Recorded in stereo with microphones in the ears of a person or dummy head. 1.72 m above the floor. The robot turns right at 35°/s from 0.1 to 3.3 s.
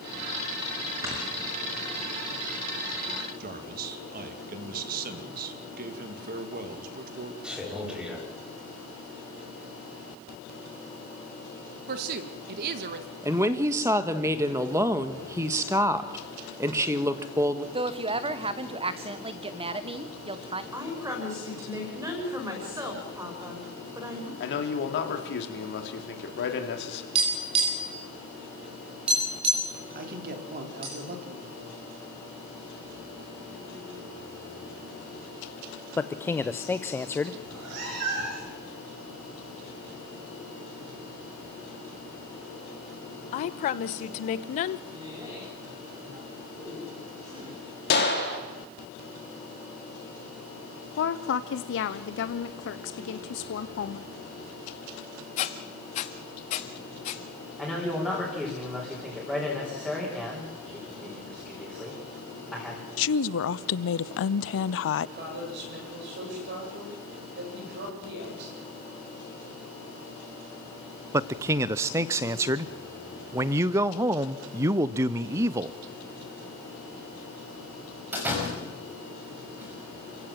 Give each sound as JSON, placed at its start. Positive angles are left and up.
{"t": 1.0, "sound": "snoring", "side_deg": -20, "distance_m": 5.5}
{"t": 3.4, "sound": "a man speaking", "side_deg": -50, "distance_m": 2.5}
{"t": 7.4, "sound": "a man speaking", "side_deg": 0, "distance_m": 6.0}
{"t": 11.9, "sound": "a woman speaking", "side_deg": -55, "distance_m": 1.4}
{"t": 13.2, "sound": "a woman speaking", "side_deg": -15, "distance_m": 1.7}
{"t": 17.7, "sound": "a woman speaking", "side_deg": -25, "distance_m": 1.4}
{"t": 20.7, "sound": "a woman speaking", "side_deg": -15, "distance_m": 6.0}
{"t": 24.4, "sound": "a man speaking", "side_deg": 70, "distance_m": 3.5}
{"t": 27.1, "sound": "tapping", "side_deg": -30, "distance_m": 8.5}
{"t": 29.9, "sound": "a man speaking", "side_deg": -55, "distance_m": 3.0}
{"t": 36.0, "sound": "a man speaking", "side_deg": 15, "distance_m": 0.6}
{"t": 37.4, "sound": "a cat meowing", "side_deg": -75, "distance_m": 6.0}
{"t": 43.3, "sound": "a woman speaking", "side_deg": 45, "distance_m": 0.9}
{"t": 44.9, "sound": "a man speaking", "side_deg": -20, "distance_m": 6.5}
{"t": 47.9, "sound": "a gunshot", "side_deg": 65, "distance_m": 3.0}
{"t": 51.0, "sound": "a woman speaking", "side_deg": 55, "distance_m": 1.0}
{"t": 55.4, "sound": "a squeak", "side_deg": 45, "distance_m": 1.4}
{"t": 57.6, "sound": "a man speaking", "side_deg": -5, "distance_m": 4.5}
{"t": 63.0, "sound": "a woman speaking", "side_deg": 75, "distance_m": 0.7}
{"t": 65.2, "sound": "a woman speaking", "side_deg": -60, "distance_m": 9.5}
{"t": 71.1, "sound": "a man speaking", "side_deg": -15, "distance_m": 0.6}
{"t": 78.1, "sound": "a door slam", "side_deg": -10, "distance_m": 6.0}